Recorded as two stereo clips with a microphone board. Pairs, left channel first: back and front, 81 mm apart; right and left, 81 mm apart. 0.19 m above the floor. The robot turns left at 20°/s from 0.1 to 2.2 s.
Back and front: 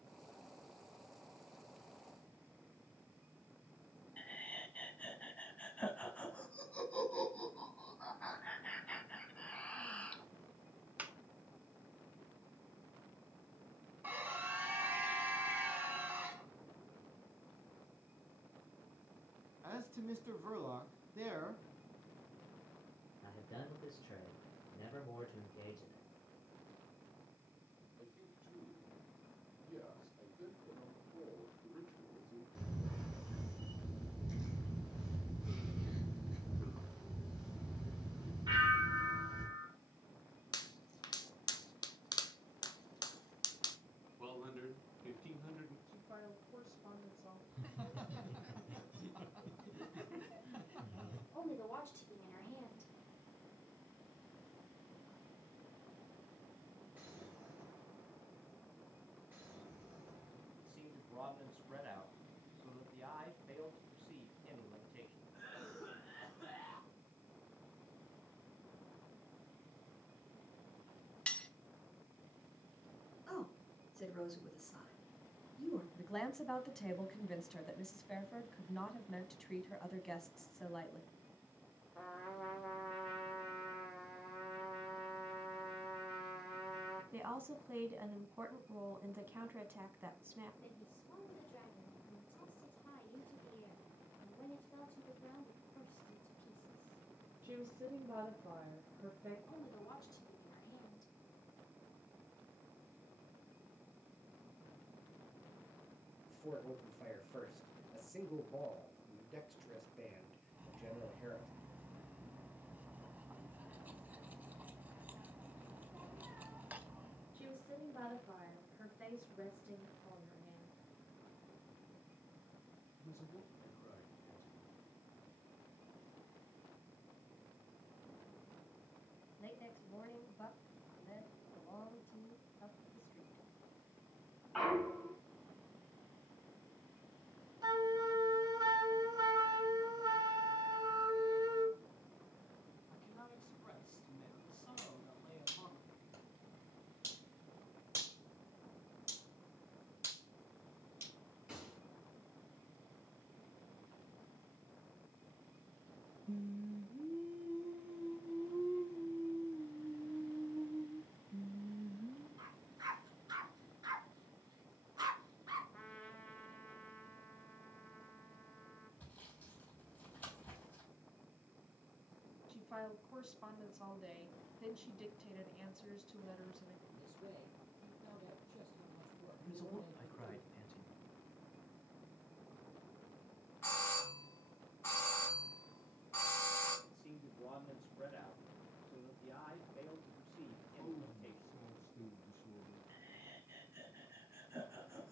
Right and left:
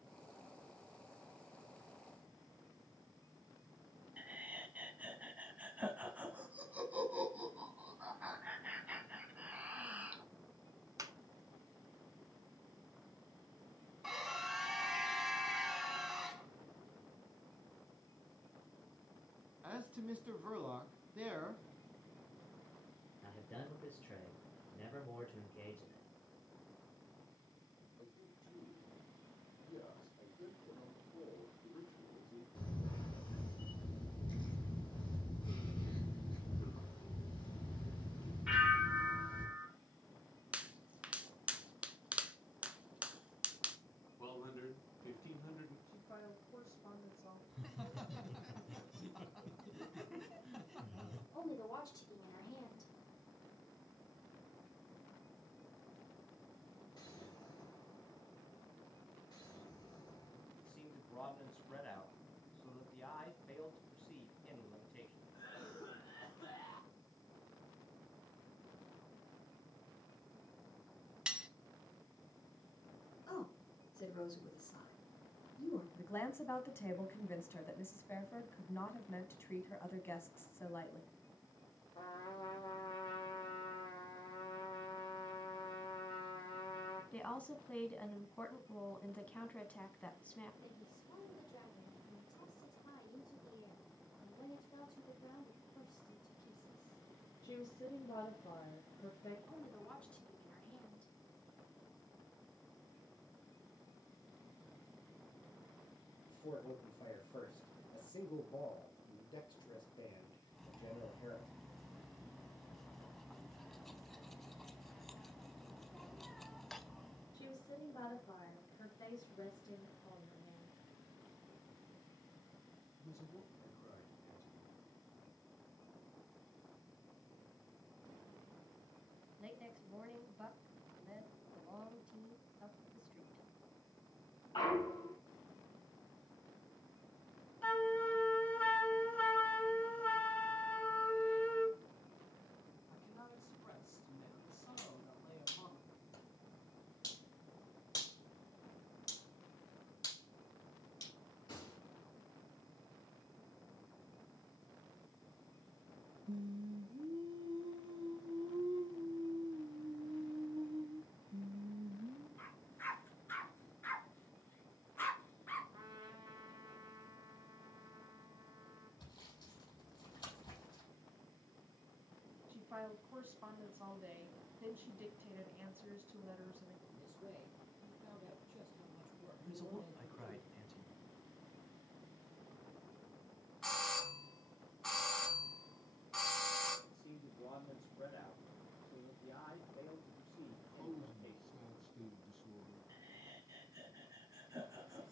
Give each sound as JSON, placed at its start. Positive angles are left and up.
{"t": 4.2, "sound": "laughter", "azimuth_deg": 130, "distance_m": 1.1}
{"t": 11.0, "sound": "a squeak", "azimuth_deg": 65, "distance_m": 0.6}
{"t": 14.0, "sound": "a scream", "azimuth_deg": 10, "distance_m": 1.3}
{"t": 19.6, "sound": "a man speaking", "azimuth_deg": 30, "distance_m": 1.2}
{"t": 23.2, "sound": "a man speaking", "azimuth_deg": -150, "distance_m": 2.5}
{"t": 28.0, "sound": "a man speaking", "azimuth_deg": -75, "distance_m": 4.0}
{"t": 32.5, "sound": "a camera shutter", "azimuth_deg": -80, "distance_m": 3.0}
{"t": 38.5, "sound": "a bell", "azimuth_deg": 10, "distance_m": 3.0}
{"t": 40.5, "sound": "a pop", "azimuth_deg": 160, "distance_m": 0.6}
{"t": 44.2, "sound": "a man speaking", "azimuth_deg": -65, "distance_m": 2.5}
{"t": 45.9, "sound": "a woman speaking", "azimuth_deg": -45, "distance_m": 3.5}
{"t": 47.5, "sound": "laughter", "azimuth_deg": 15, "distance_m": 1.2}
{"t": 51.3, "sound": "a woman speaking", "azimuth_deg": -115, "distance_m": 4.0}
{"t": 56.9, "sound": "an explosion", "azimuth_deg": -65, "distance_m": 3.0}
{"t": 60.6, "sound": "a man speaking", "azimuth_deg": -40, "distance_m": 1.2}
{"t": 65.3, "sound": "a cough", "azimuth_deg": -100, "distance_m": 4.0}
{"t": 71.3, "sound": "cutlery clinking", "azimuth_deg": 140, "distance_m": 0.5}
{"t": 73.3, "sound": "a woman speaking", "azimuth_deg": -95, "distance_m": 3.0}
{"t": 75.9, "sound": "a woman speaking", "azimuth_deg": -105, "distance_m": 1.1}
{"t": 82.0, "sound": "a trumpet", "azimuth_deg": -95, "distance_m": 2.5}
{"t": 87.1, "sound": "a woman speaking", "azimuth_deg": -35, "distance_m": 1.2}
{"t": 90.6, "sound": "a woman speaking", "azimuth_deg": -120, "distance_m": 4.0}
{"t": 97.4, "sound": "a woman speaking", "azimuth_deg": -55, "distance_m": 4.5}
{"t": 99.5, "sound": "a woman speaking", "azimuth_deg": -165, "distance_m": 2.5}
{"t": 106.3, "sound": "a man speaking", "azimuth_deg": -90, "distance_m": 3.0}
{"t": 110.5, "sound": "cutlery clinking", "azimuth_deg": -10, "distance_m": 0.6}
{"t": 117.3, "sound": "a woman speaking", "azimuth_deg": -65, "distance_m": 3.0}
{"t": 123.0, "sound": "a man speaking", "azimuth_deg": -135, "distance_m": 3.5}
{"t": 129.4, "sound": "a woman speaking", "azimuth_deg": 155, "distance_m": 1.1}
{"t": 134.5, "sound": "a clunk", "azimuth_deg": -90, "distance_m": 4.5}
{"t": 137.6, "sound": "a flute", "azimuth_deg": -20, "distance_m": 0.7}
{"t": 142.9, "sound": "a man speaking", "azimuth_deg": -120, "distance_m": 1.9}
{"t": 144.8, "sound": "a finger snap", "azimuth_deg": -55, "distance_m": 5.5}
{"t": 151.5, "sound": "a gunshot", "azimuth_deg": -80, "distance_m": 4.5}
{"t": 156.3, "sound": "singing", "azimuth_deg": 70, "distance_m": 0.8}
{"t": 162.4, "sound": "a dog barking", "azimuth_deg": -30, "distance_m": 1.2}
{"t": 165.7, "sound": "a trumpet", "azimuth_deg": 105, "distance_m": 1.3}
{"t": 169.0, "sound": "sawing", "azimuth_deg": -110, "distance_m": 5.0}
{"t": 172.5, "sound": "a woman speaking", "azimuth_deg": 70, "distance_m": 1.0}
{"t": 176.8, "sound": "a man speaking", "azimuth_deg": 20, "distance_m": 2.5}
{"t": 179.4, "sound": "a man speaking", "azimuth_deg": 175, "distance_m": 1.1}
{"t": 183.6, "sound": "a doorbell", "azimuth_deg": -175, "distance_m": 1.9}
{"t": 186.9, "sound": "a man speaking", "azimuth_deg": -105, "distance_m": 4.5}
{"t": 190.5, "sound": "a man speaking", "azimuth_deg": -170, "distance_m": 1.1}
{"t": 192.9, "sound": "laughter", "azimuth_deg": 50, "distance_m": 3.0}